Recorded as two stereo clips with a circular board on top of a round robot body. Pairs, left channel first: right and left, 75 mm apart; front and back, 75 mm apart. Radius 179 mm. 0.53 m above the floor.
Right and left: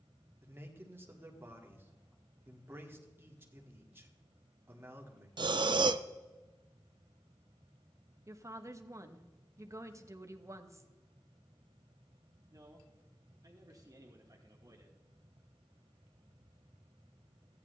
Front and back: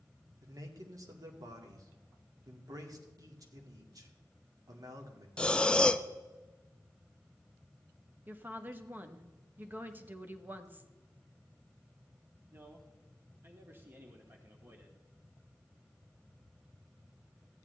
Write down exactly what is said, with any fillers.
The nakedness of their bodies embraced each in each, amalgamated. Your father's won. You're going to do what he wants. No, I never see anyone if I can avoid it.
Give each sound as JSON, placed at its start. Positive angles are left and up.
{"t": 0.4, "sound": "a man speaking", "azimuth_deg": 150, "distance_m": 2.0}
{"t": 5.4, "sound": "breathing", "azimuth_deg": 75, "distance_m": 0.5}
{"t": 8.3, "sound": "a woman speaking", "azimuth_deg": 120, "distance_m": 1.2}
{"t": 12.5, "sound": "a man speaking", "azimuth_deg": 125, "distance_m": 1.6}